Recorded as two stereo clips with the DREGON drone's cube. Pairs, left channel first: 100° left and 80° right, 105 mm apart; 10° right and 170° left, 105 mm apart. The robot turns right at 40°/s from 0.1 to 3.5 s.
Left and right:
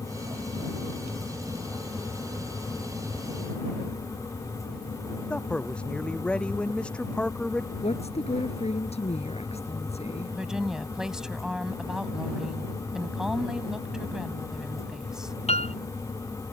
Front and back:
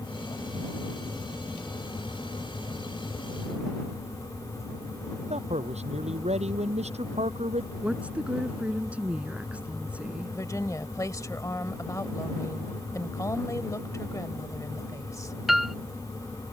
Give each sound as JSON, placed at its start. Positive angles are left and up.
{"t": 5.3, "sound": "a man speaking", "azimuth_deg": 180}
{"t": 7.8, "sound": "a woman speaking", "azimuth_deg": 90}
{"t": 10.3, "sound": "a woman speaking", "azimuth_deg": 0}
{"t": 15.5, "sound": "a piano", "azimuth_deg": 80}